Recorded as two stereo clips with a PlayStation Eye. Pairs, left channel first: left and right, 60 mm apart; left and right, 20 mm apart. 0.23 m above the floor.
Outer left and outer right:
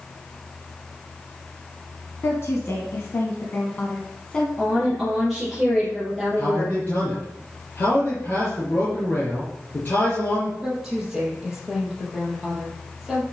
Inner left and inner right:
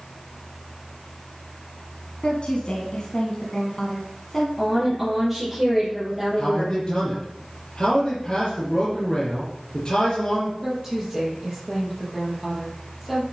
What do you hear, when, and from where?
2.2 s a woman speaking: 45° left (ahead or behind), 1.9 m; by 4.5 s 15° left (ahead or behind), 2.0 m
4.6 s a woman speaking: centre (ahead or behind), 6.5 m
6.4 s a man speaking: 25° left (ahead or behind), 4.5 m
10.6 s a woman speaking: 5° right (ahead or behind), 6.5 m